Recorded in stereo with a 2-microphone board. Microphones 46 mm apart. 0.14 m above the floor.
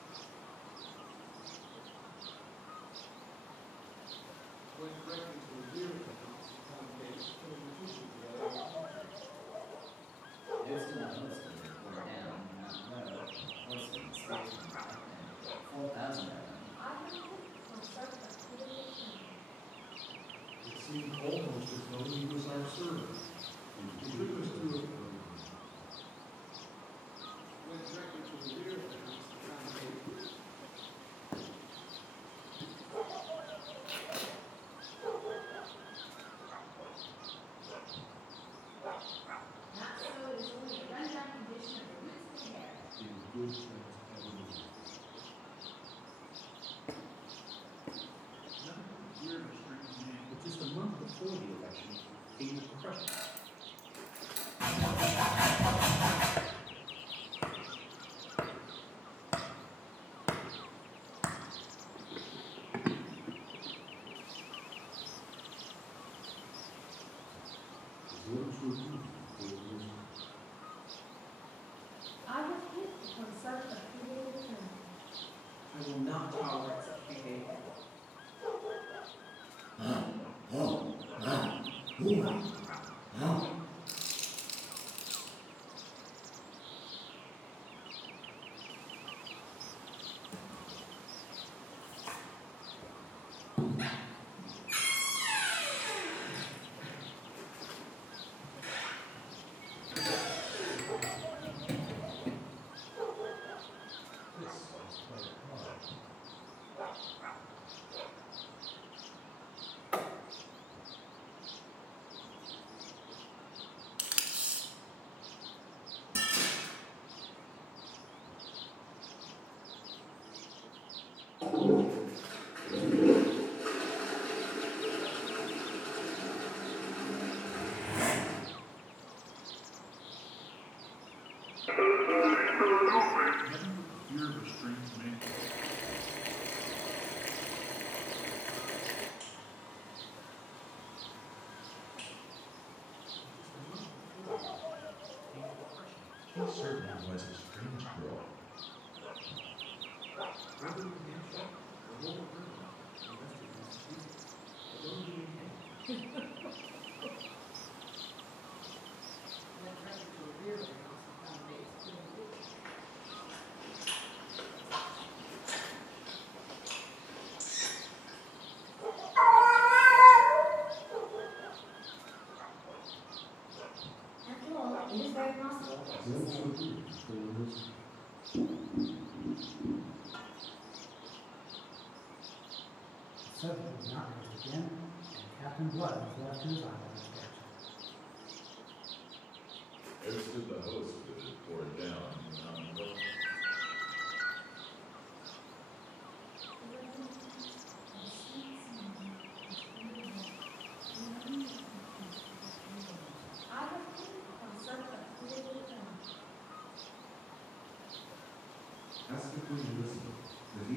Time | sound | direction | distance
4.7 | a man speaking | 20° right (ahead or behind) | 1.4 m
10.6 | a man speaking | 50° right (ahead or behind) | 2 m
16.8 | a woman speaking | 25° left (ahead or behind) | 3 m
20.6 | a man speaking | 10° left (ahead or behind) | 3 m
23.8 | a man speaking | 5° right (ahead or behind) | 2.5 m
27.6 | a man speaking | 25° right (ahead or behind) | 2 m
30.1 | a pop | 60° left (ahead or behind) | 1.1 m
33.9 | tape being pulled | 25° right (ahead or behind) | 0.7 m
39.7 | a woman speaking | 35° left (ahead or behind) | 3 m
43.0 | a man speaking | 5° right (ahead or behind) | 1.8 m
46.9 | a squeak | 65° left (ahead or behind) | 0.7 m
48.6 | a man speaking | 25° right (ahead or behind) | 1.1 m
50.3 | a man speaking | 5° right (ahead or behind) | 2.5 m
53.1 | a dropped coin | 10° right (ahead or behind) | 1.1 m
54.6 | sawing | 25° right (ahead or behind) | 2 m
56.4 | chopping | 75° left (ahead or behind) | 0.6 m
62.0 | running footsteps | 80° right | 1.3 m
68.1 | a man speaking | 35° right (ahead or behind) | 1.4 m
72.3 | a woman speaking | 5° left (ahead or behind) | 3 m
75.7 | a woman speaking | centre (ahead or behind) | 2.5 m
79.8 | a shout | 10° right (ahead or behind) | 1.5 m
83.9 | crumpling | 20° left (ahead or behind) | 0.9 m
90.3 | a drawer | 55° left (ahead or behind) | 1.3 m
92.8 | a squeak | 40° left (ahead or behind) | 1.5 m
99.8 | a bell | 5° right (ahead or behind) | 0.8 m
104.4 | a man speaking | 10° right (ahead or behind) | 1.6 m
109.9 | a thud | 30° right (ahead or behind) | 0.9 m
114.0 | tape being pulled | 25° right (ahead or behind) | 0.6 m
116.2 | dishes clattering | 60° right (ahead or behind) | 1.7 m
121.4 | a toilet flushing | 20° left (ahead or behind) | 1.1 m
127.5 | a zipper | 20° left (ahead or behind) | 2.5 m
131.7 | singing | 15° right (ahead or behind) | 0.9 m
133.4 | a man speaking | 20° right (ahead or behind) | 1.1 m
135.2 | boiling | 40° left (ahead or behind) | 0.5 m
139.2 | a buzzer | 15° right (ahead or behind) | 2.0 m
143.2 | a man speaking | 5° left (ahead or behind) | 1.4 m
146.3 | a man speaking | 15° right (ahead or behind) | 1.4 m
150.6 | a man speaking | centre (ahead or behind) | 2.0 m
155.8 | a giggle | 10° right (ahead or behind) | 1.9 m
159.6 | a man speaking | 30° left (ahead or behind) | 2.5 m
162.3 | chewing | 20° left (ahead or behind) | 3 m
169.2 | a scream | 15° left (ahead or behind) | 2.5 m
174.2 | a woman speaking | 25° left (ahead or behind) | 3 m
175.9 | a man speaking | 15° left (ahead or behind) | 3 m
178.3 | tapping | 10° right (ahead or behind) | 1.1 m
180.1 | a snare drum | 15° left (ahead or behind) | 0.7 m
183.3 | a man speaking | 40° left (ahead or behind) | 1.5 m
190.0 | a man speaking | 15° left (ahead or behind) | 3 m
193.0 | a ringtone | 20° right (ahead or behind) | 0.7 m
196.6 | a woman speaking | 40° right (ahead or behind) | 2.5 m
203.5 | a woman speaking | 55° right (ahead or behind) | 2 m
209.1 | a man speaking | 15° right (ahead or behind) | 2.0 m